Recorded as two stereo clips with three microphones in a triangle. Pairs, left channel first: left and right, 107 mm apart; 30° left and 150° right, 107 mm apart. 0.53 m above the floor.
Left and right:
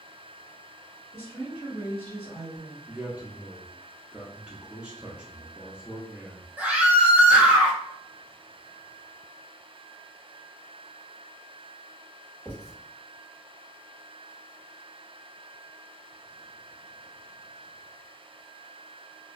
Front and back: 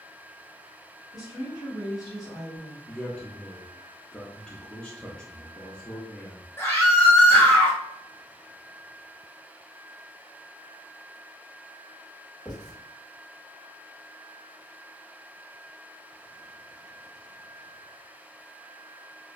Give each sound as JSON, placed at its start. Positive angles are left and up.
{"t": 1.1, "sound": "a woman speaking", "azimuth_deg": 45, "distance_m": 1.4}
{"t": 2.9, "sound": "a man speaking", "azimuth_deg": -35, "distance_m": 0.6}
{"t": 6.6, "sound": "a scream", "azimuth_deg": -25, "distance_m": 0.8}
{"t": 12.4, "sound": "writing", "azimuth_deg": 0, "distance_m": 1.5}